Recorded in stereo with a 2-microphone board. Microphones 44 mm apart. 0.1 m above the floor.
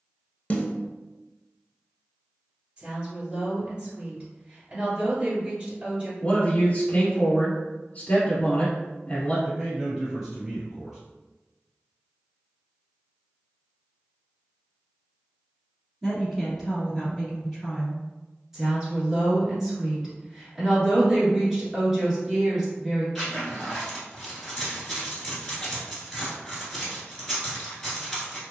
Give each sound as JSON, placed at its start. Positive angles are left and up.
{"t": 0.5, "sound": "a snare drum", "side_deg": 35, "distance_m": 0.7}
{"t": 2.8, "sound": "a woman speaking", "side_deg": -25, "distance_m": 2.0}
{"t": 6.2, "sound": "a man speaking", "side_deg": 30, "distance_m": 1.6}
{"t": 9.4, "sound": "a man speaking", "side_deg": -10, "distance_m": 1.5}
{"t": 16.0, "sound": "a woman speaking", "side_deg": -5, "distance_m": 2.0}
{"t": 18.5, "sound": "a woman speaking", "side_deg": -10, "distance_m": 1.1}
{"t": 23.1, "sound": "a zipper", "side_deg": 5, "distance_m": 1.3}